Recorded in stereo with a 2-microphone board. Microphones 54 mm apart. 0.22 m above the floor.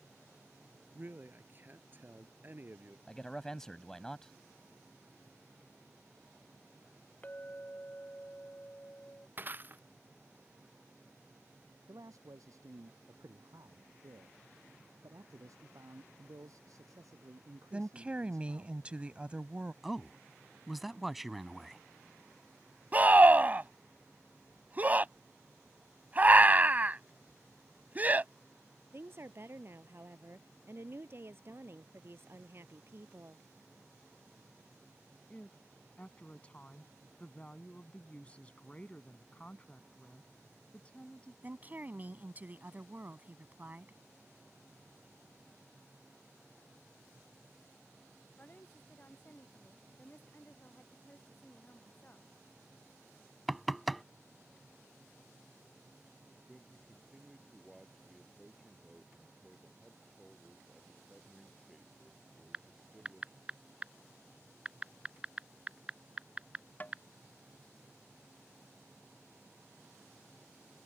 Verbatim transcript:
Really, I can't tell any of you. I get a rough answer, do I not? The last was esteemed a pretty high bill, but after this we found the bills successively increasing. Then carry me into the other world. Oh, was that why she ran away? Things are better now, however, and a new day is dawning for these unhappy people. If, after a time, the value of the use is greater than the contract rent, the tenant is... Then carry me into the other world, he replied. Mother insisted on sending for me, but Mister Underhill had proposed to send me home myself. Quentin continued to watch the approaching boat until the head shoulders of the submarine chaser were distinguished.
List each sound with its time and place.
0.9 s a man speaking: 40° right (ahead or behind)
3.1 s a man speaking: 10° left (ahead or behind)
7.2 s a clink: 30° left (ahead or behind)
9.4 s breaking glass: 35° right (ahead or behind)
11.9 s a man speaking: 75° right (ahead or behind)
17.7 s a woman speaking: 25° right (ahead or behind)
19.8 s a man speaking: centre (ahead or behind)
22.9 s a scream: 30° right (ahead or behind)
28.9 s a woman speaking: 45° right (ahead or behind)
35.3 s a woman speaking: 25° left (ahead or behind)
41.4 s a woman speaking: 35° right (ahead or behind)
48.4 s a woman speaking: 35° left (ahead or behind)
53.5 s knocking: centre (ahead or behind)
56.5 s a man speaking: 5° right (ahead or behind)
62.5 s typing on a keyboard: 20° right (ahead or behind)
66.8 s tapping: 30° left (ahead or behind)